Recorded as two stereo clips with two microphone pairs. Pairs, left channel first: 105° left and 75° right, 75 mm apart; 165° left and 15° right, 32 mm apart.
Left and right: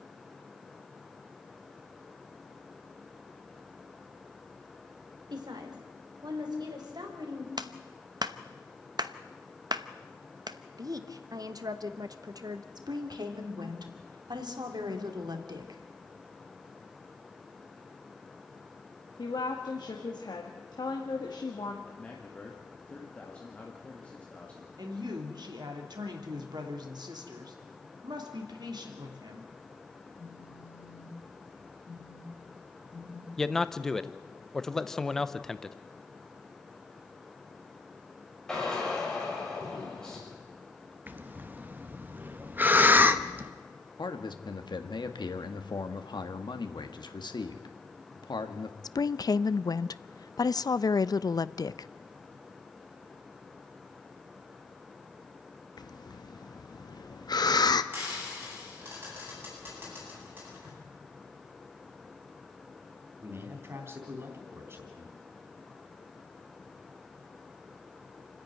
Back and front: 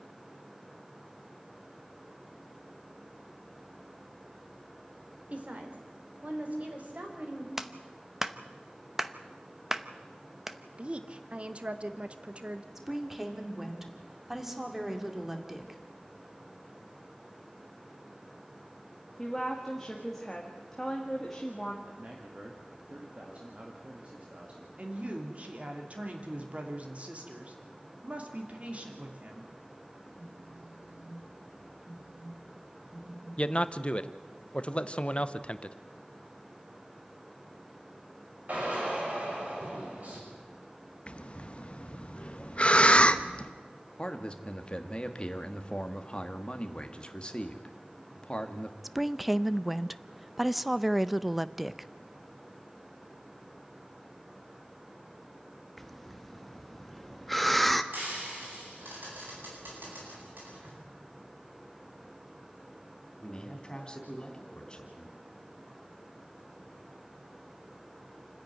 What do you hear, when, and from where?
5.3 s a woman speaking: 60° right, 3 m; by 7.5 s 50° right, 4.5 m
7.6 s a clap: 90° right, 0.9 m
10.8 s a woman speaking: 60° right, 1.1 m
12.8 s a woman speaking: 95° right, 2.5 m
19.2 s a woman speaking: 90° left, 1.9 m
21.9 s a man speaking: 35° left, 2.0 m
24.8 s a woman speaking: 60° right, 3 m
30.0 s a phone buzzing: 5° right, 8.5 m
33.4 s a man speaking: 175° right, 0.7 m
38.5 s a drill: 25° left, 6.5 m
41.1 s breathing: 140° right, 0.8 m
44.0 s a man speaking: 110° left, 1.5 m
48.8 s a woman speaking: 75° left, 0.5 m
55.8 s breathing: 80° left, 0.8 m
57.9 s frying: 10° right, 9.5 m
63.2 s a man speaking: 130° right, 3.5 m